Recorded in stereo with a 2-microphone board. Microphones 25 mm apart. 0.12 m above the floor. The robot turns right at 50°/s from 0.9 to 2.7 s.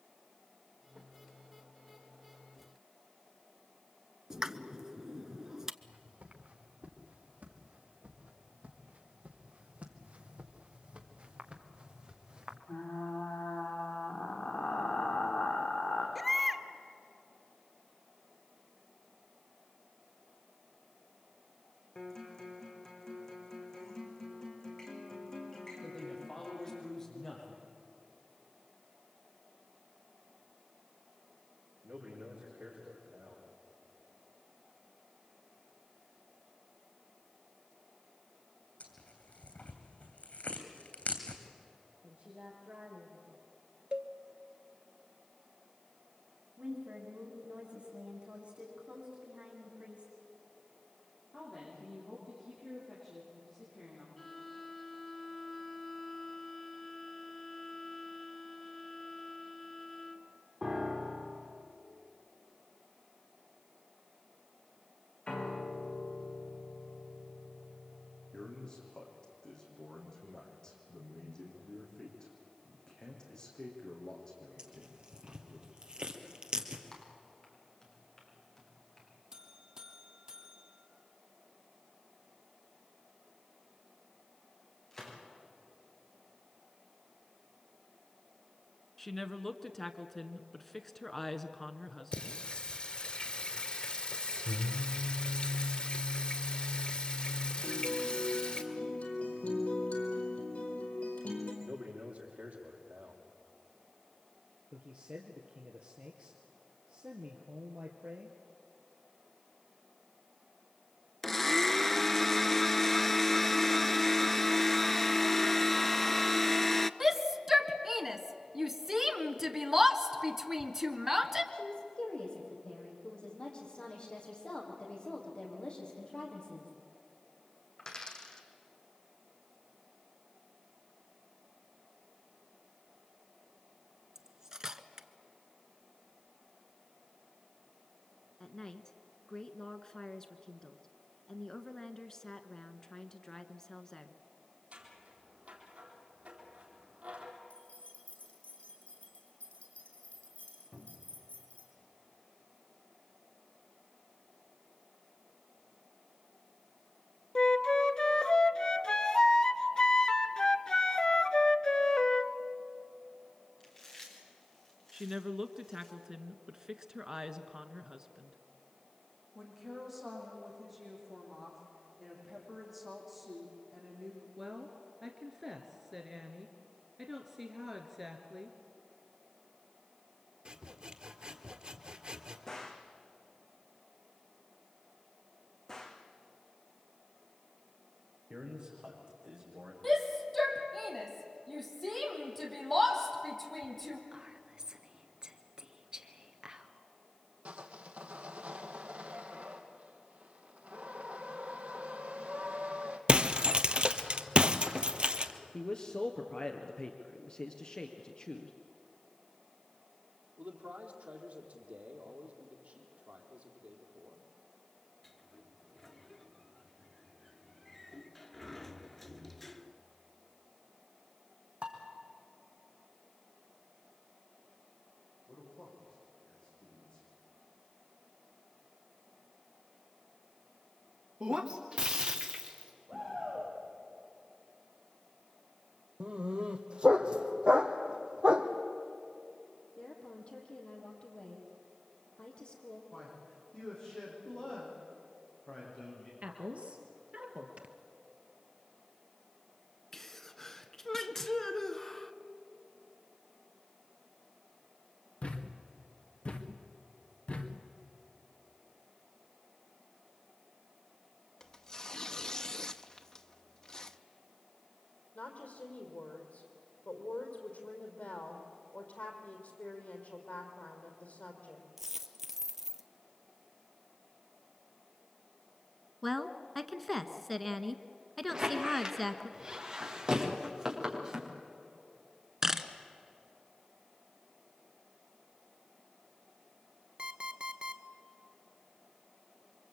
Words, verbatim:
Nobody knows or cares about it now. When she laughed dryly. Winford moved noiselessly until he stood close behind the priest. How then can you hope to keep your affection from disappearing on him? But is born tonight, the maiden of your fate. You can't escape your lot, young king. She never looked at Tackleton, but fixed her eyes upon her husband. He said to the king of the snakes, "Send me home, I pray." Mister Penis, you seem to be lost between two mountains. She was furious at the fairy, who was as much astonished as herself at the result of their malicious contrivances. At night, great log fires were kindled, and the overlanders sat round trying to dry themselves out. She never looked at Tackleton, but fixed her eyes upon her husband. When Carol saw him with his uniform off, in a pepper and salt suit, and a new... Well, I confess, said Annie, I don't see how exactly. Here in this hut is born... Mister Penis, you seem to be lost between two... He was sole proprietor of the paper. It was his to shake and to choose. Will the prized treasures of today always be the cheap trifles of the day before? What a plot, asked Stevens. Whoops! Thereupon Turkey and I walked away. I to school. Why, you have shed blood, cried Donkey. Apples? Apple. Not just any words, but words which ring a bell or tap the experiential background of the subject. Well, I confess, said Annie, I don't see how exactly.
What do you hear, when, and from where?
4.3 s a pop: 20° right (ahead or behind), 0.7 m
5.8 s footsteps: 85° right, 4.5 m; by 12.6 s 30° right (ahead or behind), 3 m
12.7 s frying: 80° left, 6 m
16.1 s a baby crying: centre (ahead or behind), 1.3 m
21.9 s a guitar: 30° left (ahead or behind), 4.5 m
25.8 s a man speaking: 25° left (ahead or behind), 6 m
31.8 s a man speaking: 45° right (ahead or behind), 7 m
38.8 s tearing paper: 70° left (ahead or behind), 3 m
42.0 s a woman speaking: 50° right (ahead or behind), 6 m
43.9 s a cowbell: 40° right (ahead or behind), 1.1 m
46.6 s a woman speaking: 50° right (ahead or behind), 7.5 m
51.3 s a woman speaking: 15° left (ahead or behind), 7 m
54.2 s a violin: 15° left (ahead or behind), 1.7 m
60.6 s a piano: centre (ahead or behind), 3.5 m
65.3 s a piano: 50° left (ahead or behind), 3.5 m
68.3 s a man speaking: 35° left (ahead or behind), 6 m
74.6 s tearing paper: 35° right (ahead or behind), 2.5 m
76.9 s typing on a keyboard: 25° left (ahead or behind), 7 m
79.3 s a buzzer: 20° right (ahead or behind), 2.5 m
84.9 s a gunshot: 20° left (ahead or behind), 8.5 m
89.0 s a woman speaking: 15° left (ahead or behind), 1.2 m
92.1 s singing: 40° left (ahead or behind), 2.5 m
97.6 s a guitar: 70° left (ahead or behind), 4.5 m
101.6 s a man speaking: 70° right (ahead or behind), 5.5 m
104.7 s a man speaking: 50° right (ahead or behind), 2 m
111.2 s a blender: 5° left (ahead or behind), 0.5 m
117.0 s a shout: 15° right (ahead or behind), 1.4 m
121.5 s a woman speaking: 45° left (ahead or behind), 6 m
127.8 s a dropped coin: 35° left (ahead or behind), 2.5 m
134.2 s cutlery clinking: 20° right (ahead or behind), 1.0 m
138.4 s a woman speaking: 25° left (ahead or behind), 1.3 m
144.7 s scissors: 75° right (ahead or behind), 4 m
147.5 s keys jangling: 75° left (ahead or behind), 4 m
150.7 s a cupboard door: 5° right (ahead or behind), 7.5 m
157.3 s a flute: 35° left (ahead or behind), 0.7 m
163.6 s chewing: 20° left (ahead or behind), 5 m
164.9 s a woman speaking: 25° right (ahead or behind), 1.3 m
169.3 s a woman speaking: centre (ahead or behind), 5.5 m
174.4 s a woman speaking: 5° right (ahead or behind), 1.7 m
180.4 s sawing: 45° right (ahead or behind), 1.8 m
182.5 s a gunshot: 30° left (ahead or behind), 2.5 m
188.3 s a man speaking: 30° right (ahead or behind), 8.5 m
189.8 s a shout: 10° left (ahead or behind), 4 m
194.1 s whispering: 30° right (ahead or behind), 1.9 m
197.4 s sawing: 70° right (ahead or behind), 2 m
203.1 s breaking glass: 40° right (ahead or behind), 1.1 m
205.5 s a man speaking: 40° left (ahead or behind), 1.8 m
210.4 s a man speaking: 75° right (ahead or behind), 4 m
215.0 s a sliding door: 5° left (ahead or behind), 1.3 m
221.6 s dishes clattering: 45° right (ahead or behind), 4 m
225.3 s a man speaking: 50° left (ahead or behind), 10 m
231.2 s breaking glass: 35° right (ahead or behind), 2.5 m
232.9 s a shout: 5° left (ahead or behind), 9.5 m
236.0 s a dog barking: 40° right (ahead or behind), 1.6 m
239.8 s a woman speaking: 50° left (ahead or behind), 4 m
242.9 s a man speaking: 35° left (ahead or behind), 8.5 m
246.2 s a woman speaking: 55° right (ahead or behind), 2.5 m
247.6 s snoring: 55° right (ahead or behind), 1.3 m
249.9 s a sneeze: 20° left (ahead or behind), 1.3 m
255.2 s a thud: 60° left (ahead or behind), 2.5 m
261.4 s tearing paper: 20° left (ahead or behind), 0.8 m
265.1 s a woman speaking: 75° left (ahead or behind), 4.5 m
271.8 s a dropped coin: 10° right (ahead or behind), 1.4 m
276.0 s a woman speaking: centre (ahead or behind), 1.1 m
278.3 s a squeak: 20° right (ahead or behind), 5 m
282.4 s a camera shutter: 15° right (ahead or behind), 1.3 m
287.0 s an alarm clock: 45° right (ahead or behind), 1.1 m